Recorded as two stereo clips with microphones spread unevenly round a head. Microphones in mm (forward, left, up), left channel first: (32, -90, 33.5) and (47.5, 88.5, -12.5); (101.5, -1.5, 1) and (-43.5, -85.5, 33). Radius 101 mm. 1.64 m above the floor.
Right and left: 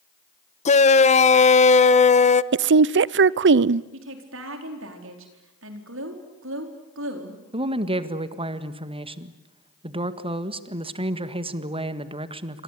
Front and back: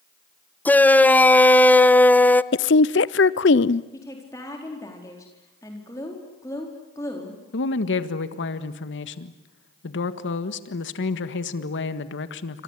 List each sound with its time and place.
0.7 s a shout: 55° right, 1.0 m
2.5 s a woman speaking: 60° left, 0.7 m
3.9 s a woman speaking: 105° left, 4.5 m
7.5 s a woman speaking: 20° left, 1.6 m